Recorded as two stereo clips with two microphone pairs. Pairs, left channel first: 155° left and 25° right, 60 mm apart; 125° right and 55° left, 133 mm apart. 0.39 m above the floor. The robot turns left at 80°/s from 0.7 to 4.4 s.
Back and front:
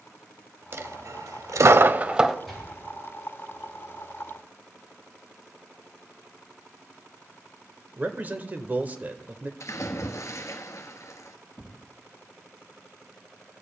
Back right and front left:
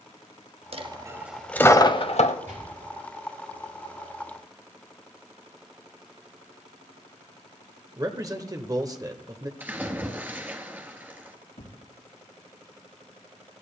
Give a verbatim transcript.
Representative Volstead of Mid-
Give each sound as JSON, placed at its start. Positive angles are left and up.
{"t": 0.7, "sound": "a dropped coin", "azimuth_deg": 20, "distance_m": 0.6}
{"t": 2.5, "sound": "a gunshot", "azimuth_deg": 75, "distance_m": 7.5}
{"t": 8.0, "sound": "a man speaking", "azimuth_deg": 15, "distance_m": 0.9}
{"t": 9.6, "sound": "a splash", "azimuth_deg": 130, "distance_m": 1.2}
{"t": 11.6, "sound": "an explosion", "azimuth_deg": -125, "distance_m": 3.5}